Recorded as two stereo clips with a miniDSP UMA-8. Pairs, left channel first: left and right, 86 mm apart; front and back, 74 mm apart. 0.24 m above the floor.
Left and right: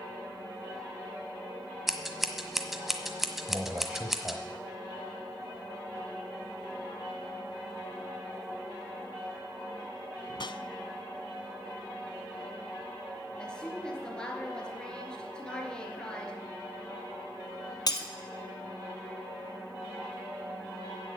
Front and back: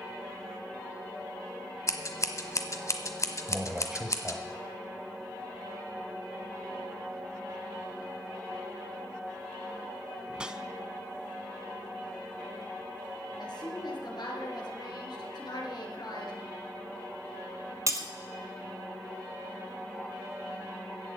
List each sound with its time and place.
1.9 s scissors: 5° right, 1.3 m
3.5 s a man speaking: 130° right, 1.3 m
10.3 s a whoosh: 105° left, 0.7 m
13.4 s a woman speaking: 10° left, 3.5 m
17.9 s breaking glass: 130° left, 1.4 m